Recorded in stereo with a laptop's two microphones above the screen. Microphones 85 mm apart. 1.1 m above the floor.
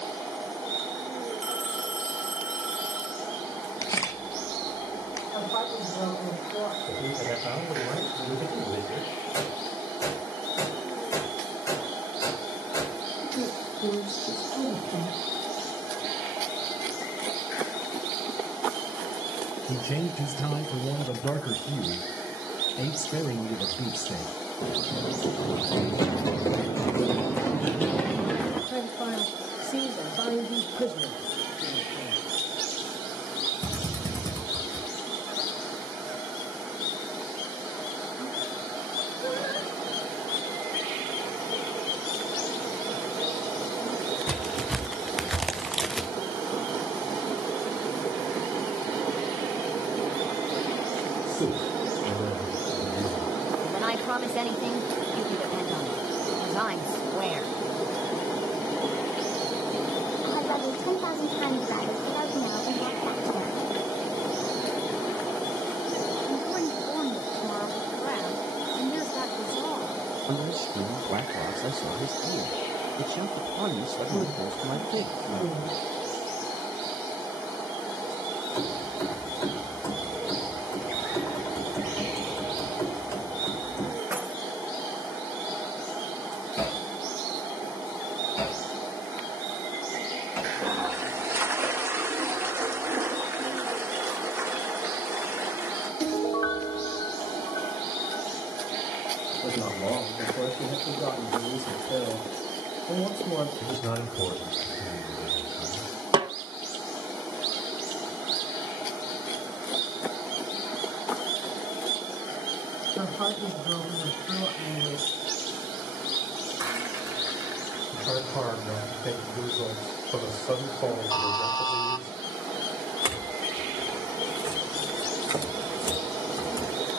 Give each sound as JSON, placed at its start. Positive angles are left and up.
{"t": 1.4, "sound": "a phone ringing", "side_deg": -10, "distance_m": 1.0}
{"t": 3.8, "sound": "a camera shutter", "side_deg": 40, "distance_m": 1.5}
{"t": 5.3, "sound": "a woman speaking", "side_deg": 70, "distance_m": 3.5}
{"t": 6.9, "sound": "a man speaking", "side_deg": -30, "distance_m": 5.5}
{"t": 9.3, "sound": "a gunshot", "side_deg": 40, "distance_m": 5.5}
{"t": 13.2, "sound": "a woman speaking", "side_deg": 75, "distance_m": 3.5}
{"t": 19.7, "sound": "a man speaking", "side_deg": 30, "distance_m": 0.8}
{"t": 24.6, "sound": "running footsteps", "side_deg": 60, "distance_m": 2.0}
{"t": 28.7, "sound": "a man speaking", "side_deg": 10, "distance_m": 1.9}
{"t": 33.6, "sound": "a drill", "side_deg": 40, "distance_m": 6.5}
{"t": 39.2, "sound": "singing", "side_deg": 50, "distance_m": 5.5}
{"t": 44.3, "sound": "a crack", "side_deg": 5, "distance_m": 0.6}
{"t": 51.2, "sound": "a man speaking", "side_deg": -30, "distance_m": 2.5}
{"t": 53.6, "sound": "a woman speaking", "side_deg": -10, "distance_m": 0.6}
{"t": 60.2, "sound": "a woman speaking", "side_deg": 45, "distance_m": 1.2}
{"t": 66.3, "sound": "a woman speaking", "side_deg": 20, "distance_m": 0.6}
{"t": 70.3, "sound": "a man speaking", "side_deg": -60, "distance_m": 0.6}
{"t": 74.1, "sound": "a woman speaking", "side_deg": 25, "distance_m": 9.0}
{"t": 78.5, "sound": "keys jangling", "side_deg": 35, "distance_m": 2.5}
{"t": 84.1, "sound": "keys jangling", "side_deg": -25, "distance_m": 0.6}
{"t": 86.6, "sound": "hammering", "side_deg": 30, "distance_m": 5.5}
{"t": 90.5, "sound": "a toilet flushing", "side_deg": -25, "distance_m": 0.7}
{"t": 96.0, "sound": "a piano", "side_deg": 65, "distance_m": 1.1}
{"t": 99.3, "sound": "a man speaking", "side_deg": 30, "distance_m": 1.5}
{"t": 103.6, "sound": "a man speaking", "side_deg": 35, "distance_m": 4.5}
{"t": 106.1, "sound": "a snare drum", "side_deg": -65, "distance_m": 0.6}
{"t": 113.0, "sound": "a woman speaking", "side_deg": -25, "distance_m": 6.5}
{"t": 116.6, "sound": "a rattle", "side_deg": -35, "distance_m": 4.0}
{"t": 117.9, "sound": "a man speaking", "side_deg": 10, "distance_m": 5.0}
{"t": 121.1, "sound": "a buzzer", "side_deg": 50, "distance_m": 0.7}
{"t": 123.0, "sound": "a clink", "side_deg": -60, "distance_m": 2.0}